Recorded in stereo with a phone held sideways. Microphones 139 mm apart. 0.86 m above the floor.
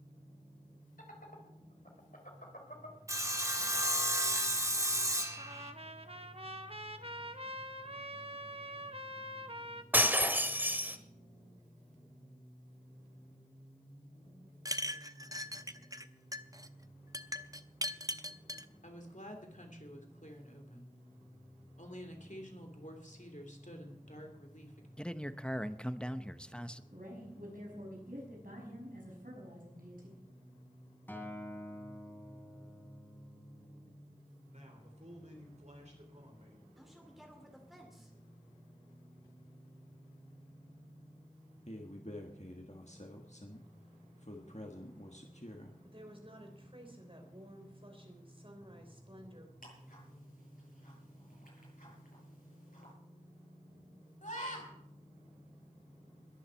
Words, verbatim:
I was glad the country was clear and open. Only an occasional dwarf cedar stood in dark relief. Get in your car and come down here as fast as... Rain would therefore be gifted by him as a fertilizing deity. Now, the full meaning flashed upon me. How shall we get over the fence? Here we barricaded ourselves and, for the present, were secure. There was not a trace of that warm, flushing sunrise splendor.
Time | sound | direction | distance
1.0 | laughter | 80° left | 4 m
3.1 | sawing | 20° right (ahead or behind) | 1.6 m
5.4 | a trumpet | 45° right (ahead or behind) | 1.1 m
9.9 | breaking glass | 15° right (ahead or behind) | 1.4 m
14.7 | a clink | 25° right (ahead or behind) | 0.7 m
18.8 | a woman speaking | 60° left (ahead or behind) | 3 m
25.0 | a man speaking | 5° left (ahead or behind) | 0.8 m
26.9 | a woman speaking | 85° right | 5 m
31.1 | a guitar | 15° left (ahead or behind) | 2.5 m
34.5 | a man speaking | 55° right (ahead or behind) | 3.5 m
36.8 | a woman speaking | centre (ahead or behind) | 2.5 m
41.7 | a man speaking | 55° left (ahead or behind) | 1.5 m
45.8 | a woman speaking | 40° right (ahead or behind) | 3.5 m
49.6 | ticking | 85° left | 8.5 m
54.2 | a scream | 60° left (ahead or behind) | 5 m